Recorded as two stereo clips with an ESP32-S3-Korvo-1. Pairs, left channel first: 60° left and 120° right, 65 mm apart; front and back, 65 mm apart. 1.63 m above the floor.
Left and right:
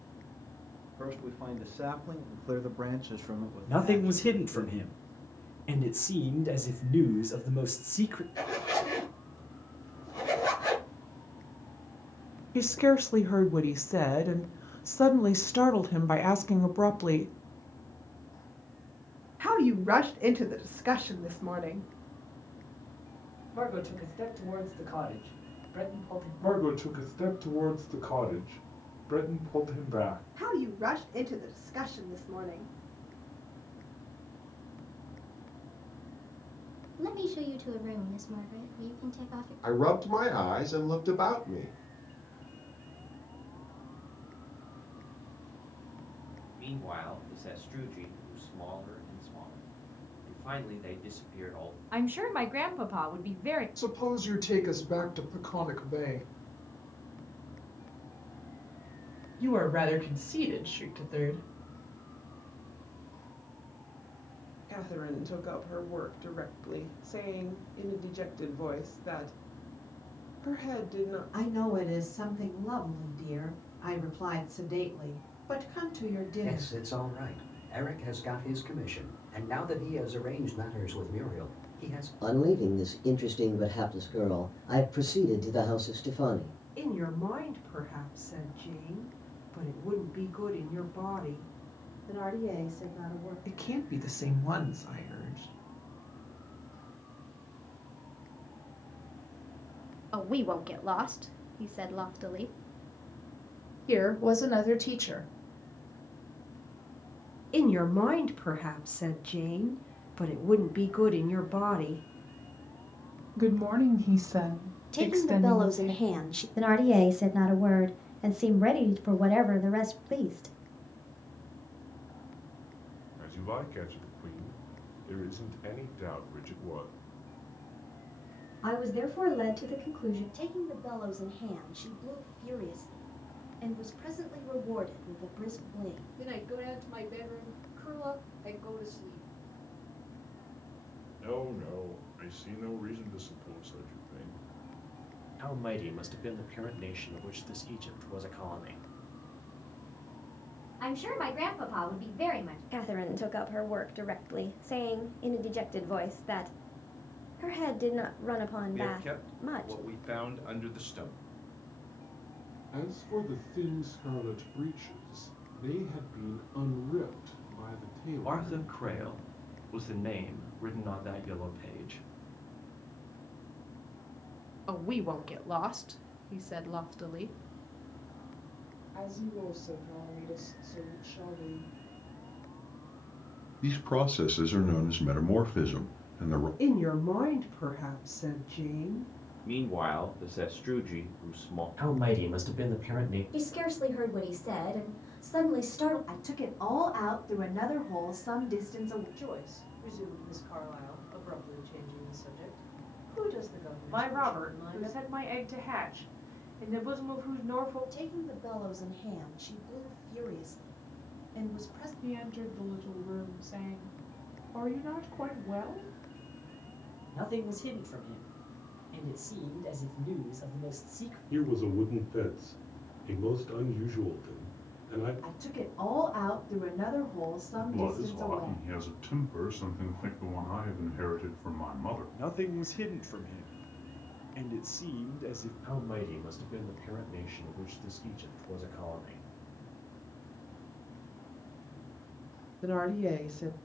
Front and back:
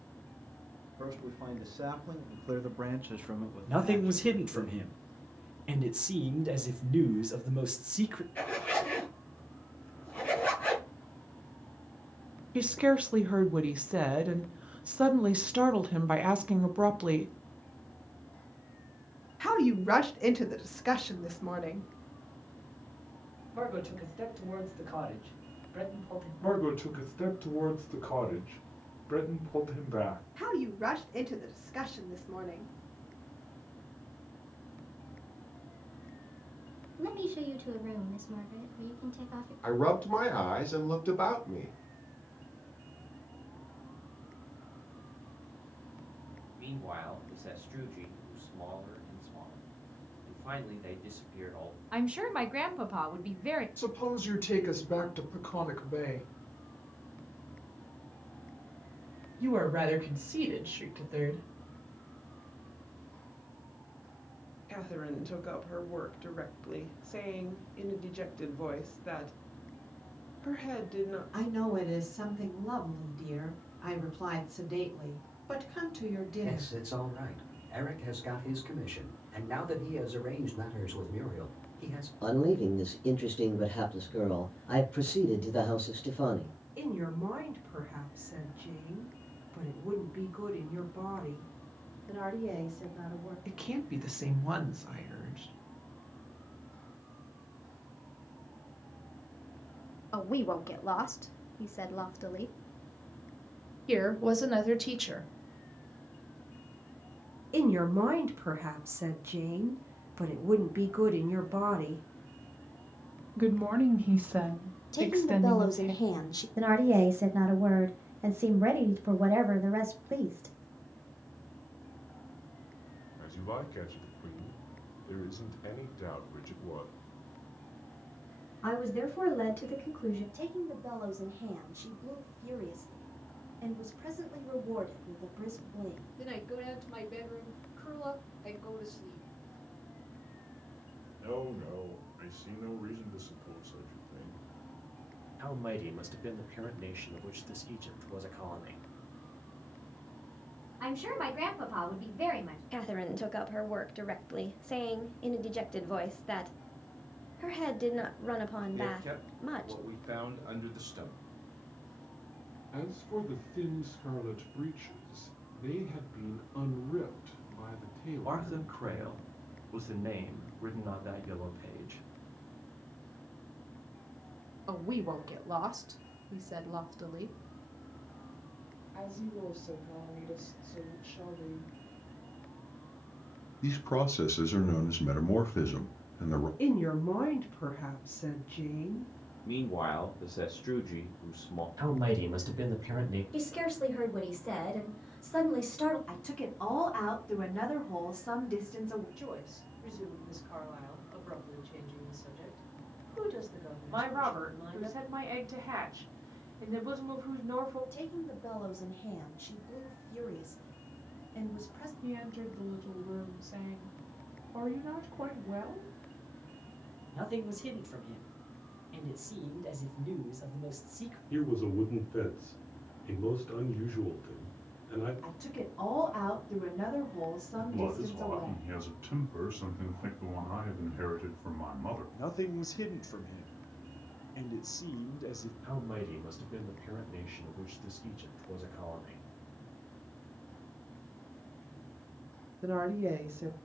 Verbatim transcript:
First we find the sapling and clear the branches from it with Nothing was hidden from him, and it seemed as if news of the most secret... He scarcely heard what he said, and suddenly startled him by asking abruptly, "How you rushed into the discussion this morning." Margot took a step towards the cottage. Breton pulled him Margot took a step towards the cottage. Breton pulled him back. "How you rushed into the discussion this morning." Let me show you to a room, Miss Margaret, where you can take off your... I rubbed my eyes and looked about me. Meanwhile, the sastrugi grew smaller and smaller, and finally they disappeared all. I'm sure my grandpapa would be very... Suppose you take us back to Peconic Bay. You are rather conceited, shrieked a third. Catherine took up her work directly, saying in a dejected voice that her head did not... I know it is something lovely, dear, I replied sedately, but come to your dinner. Yes, it's all right. Eric has got his commission, and now that he has arranged matters with Muriel, he has... On leaving this interesting but hapless girl, I proceeded to the house of Stefani. In your mind, perhaps, said Jane, but it wouldn't be good in your body. Thénardier said not a word. It can't be the same ones, I urged. Oh, we won't get lost, he said loftily. Here was another teacher. In your mind, perhaps, said Jane, but it wouldn't be good in your body. Good morning, he said. Taking the bellows in hand, she... Thénardier said not a word, and seemed ready for whatever the rest pleased. As you like, answered the Queen. There isn't any doubt which it was. I was therefore led to the conclusion, taking the bellows in hand, she blew furiously, and was presently rewarded with a brisk blade. Then I'd go down to my bedroom, curl up, and go to sleep. No, no, I see no reason to suppose such a thing. How mighty must have been the parent nation of which this Egypt was a colony. I'm sure my grandpapa would be very much... Catherine took up her work directly, saying in a dejected voice that her head did not run upon back much. What we found under the stone. As for the thin scarlet breeches, they had been unripped by the tailor. Arthur Crail was the name written on that yellow page. Oh, we won't get lost, he said loftily. As you will, said Palamedes, so it shall be. These processes are known as metamorphism, and the... In your mind, perhaps, said Jane. Meanwhile, the sastrugi grew small. How mighty must have been the parent nation. He scarcely heard what he said, and suddenly startled. I took it all out through another hole some distance away. Joyce, resumed Miss Carlyle, abruptly changing the subject. Who does the government? My Robert, who set my egg to hatch, in the bosom of whose Norfolk... Taking the bellows in hand, she blew furiously, and was present. He entered the little room, saying, "Are you not quite well?" Nothing was hidden from him, and it seemed as if news of the most secret... Here was a wooden fence, a most unusual thing, and I... I took it all out through another hole some distance away. Blood is hot, and he has a temper, something like the one I have inherited from my mother. Nothing was hidden from him, and it seemed as if... How mighty must have been the parent nation of which this Egypt was a colony. Thénardier said...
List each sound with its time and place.
1.0 s a man speaking: 175° left, 1.3 m; by 4.7 s 55° right, 1.0 m
3.7 s a man speaking: 110° left, 0.8 m
8.3 s a zipper: 60° left, 1.5 m
12.6 s a woman speaking: 110° left, 0.5 m
19.4 s a woman speaking: 85° right, 0.6 m
23.5 s a man speaking: 100° left, 2.5 m
26.4 s a man speaking: 60° left, 2 m
30.4 s a woman speaking: 100° right, 0.7 m
37.0 s a woman speaking: 130° right, 1.0 m
39.6 s a man speaking: 65° left, 1.3 m
46.6 s a man speaking: 125° left, 1.5 m
51.9 s a woman speaking: 130° right, 0.6 m
53.8 s a woman speaking: 55° left, 1.1 m
59.4 s a woman speaking: 120° left, 1.9 m
64.7 s a woman speaking: 75° left, 0.8 m
71.3 s a woman speaking: 90° left, 1.6 m
76.4 s a man speaking: 105° left, 2 m
82.2 s a man speaking: 70° left, 1.5 m
86.8 s a woman speaking: 120° left, 1.7 m
92.1 s a woman speaking: 95° left, 1.9 m
93.5 s a woman speaking: 100° left, 1.0 m
100.1 s a woman speaking: 50° right, 0.6 m
103.9 s a woman speaking: 95° left, 0.8 m
107.5 s a woman speaking: 130° left, 0.9 m
113.4 s a woman speaking: 125° right, 0.5 m
114.9 s a woman speaking: 15° right, 0.7 m
116.6 s a woman speaking: 160° left, 0.7 m
123.2 s a man speaking: 15° left, 0.8 m
128.6 s a woman speaking: 55° left, 1.7 m
130.3 s a woman speaking: 135° left, 1.6 m
136.2 s a woman speaking: 85° right, 0.9 m
141.2 s a man speaking: 160° left, 1.3 m
145.4 s a man speaking: 135° left, 1.0 m
150.8 s a woman speaking: 115° left, 1.6 m
152.7 s a woman speaking: 70° left, 0.6 m
158.7 s a man speaking: 165° left, 1.0 m
162.7 s a man speaking: 65° left, 1.3 m
168.2 s a man speaking: 135° left, 1.2 m
174.7 s a woman speaking: 160° left, 0.8 m
178.9 s a woman speaking: 65° left, 2.5 m
183.6 s a man speaking: 5° left, 0.6 m
186.6 s a woman speaking: 50° left, 0.7 m
189.5 s a man speaking: 5° right, 0.6 m
191.8 s a man speaking: 165° right, 1.4 m
193.3 s a woman speaking: 80° left, 2 m
196.1 s a woman speaking: 70° left, 1.2 m
199.2 s a woman speaking: 95° left, 2 m
203.9 s a woman speaking: 160° right, 1.2 m
207.9 s a woman speaking: 50° left, 1.3 m
212.0 s a woman speaking: 170° left, 1.0 m
217.1 s a man speaking: 90° left, 1.6 m
221.3 s a man speaking: 65° left, 2 m
225.2 s a woman speaking: 80° left, 1.4 m
227.6 s a man speaking: 130° left, 1.6 m
232.1 s a man speaking: 10° left, 0.5 m
235.6 s a man speaking: 105° left, 1.1 m
242.6 s a woman speaking: 135° left, 0.9 m